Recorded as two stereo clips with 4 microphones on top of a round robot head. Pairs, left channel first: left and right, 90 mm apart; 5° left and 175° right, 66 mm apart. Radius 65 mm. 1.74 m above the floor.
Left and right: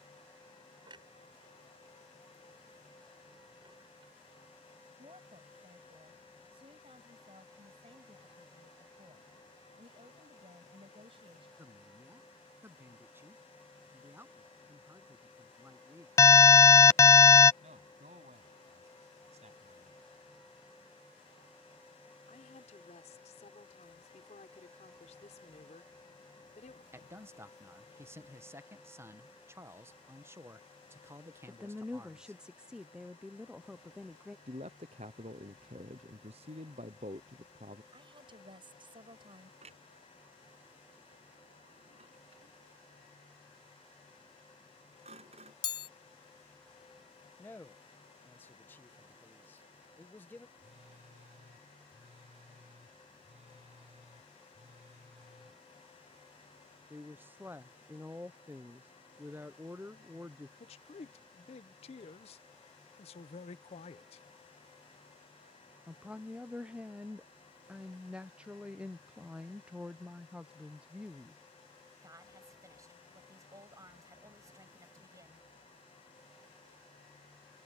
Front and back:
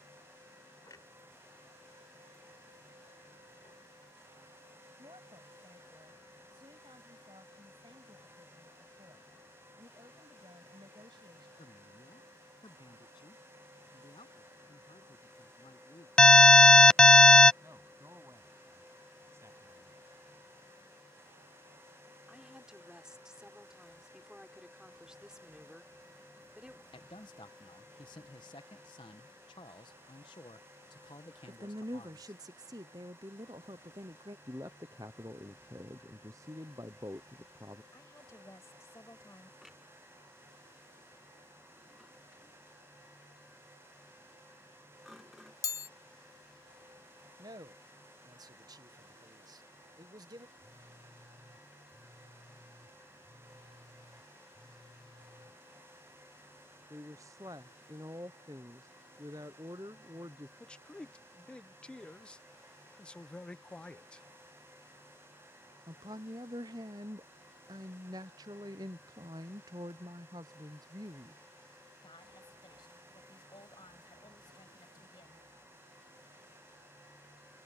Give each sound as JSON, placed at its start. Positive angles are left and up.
{"t": 0.9, "sound": "a clunk", "azimuth_deg": -55}
{"t": 5.0, "sound": "a woman speaking", "azimuth_deg": -135}
{"t": 11.6, "sound": "a man speaking", "azimuth_deg": -25}
{"t": 16.2, "sound": "an alarm", "azimuth_deg": 75}
{"t": 17.6, "sound": "a man speaking", "azimuth_deg": -110}
{"t": 22.3, "sound": "a woman speaking", "azimuth_deg": 105}
{"t": 26.9, "sound": "a man speaking", "azimuth_deg": -30}
{"t": 31.5, "sound": "a woman speaking", "azimuth_deg": -170}
{"t": 34.5, "sound": "a man speaking", "azimuth_deg": -120}
{"t": 37.9, "sound": "a woman speaking", "azimuth_deg": -60}
{"t": 39.6, "sound": "a clunk", "azimuth_deg": -85}
{"t": 45.6, "sound": "a chime", "azimuth_deg": 45}
{"t": 47.4, "sound": "a man speaking", "azimuth_deg": 165}
{"t": 50.6, "sound": "a phone buzzing", "azimuth_deg": -120}
{"t": 56.9, "sound": "a woman speaking", "azimuth_deg": -155}
{"t": 60.6, "sound": "a man speaking", "azimuth_deg": 80}
{"t": 65.9, "sound": "a woman speaking", "azimuth_deg": -170}
{"t": 72.0, "sound": "a woman speaking", "azimuth_deg": -35}